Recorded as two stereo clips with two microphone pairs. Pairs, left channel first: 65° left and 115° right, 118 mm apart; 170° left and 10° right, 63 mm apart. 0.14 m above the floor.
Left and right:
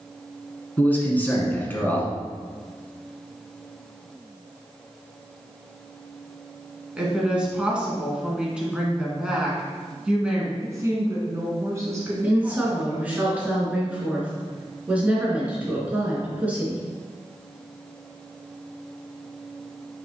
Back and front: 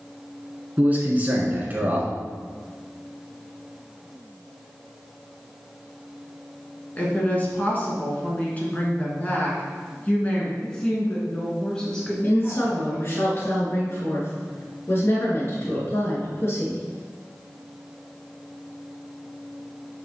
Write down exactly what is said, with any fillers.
Who was concerned, after all? If it is possible for me to bring them back, you may. It seemed that no horses could be In had. Sorrow shalt thou bring forth was never meant to apply to pussy.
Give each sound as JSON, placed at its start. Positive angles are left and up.
{"t": 0.8, "sound": "a man speaking", "azimuth_deg": 10, "distance_m": 1.5}
{"t": 7.0, "sound": "a woman speaking", "azimuth_deg": 170, "distance_m": 1.8}
{"t": 10.6, "sound": "a woman speaking", "azimuth_deg": -130, "distance_m": 1.7}
{"t": 12.2, "sound": "a woman speaking", "azimuth_deg": 170, "distance_m": 2.0}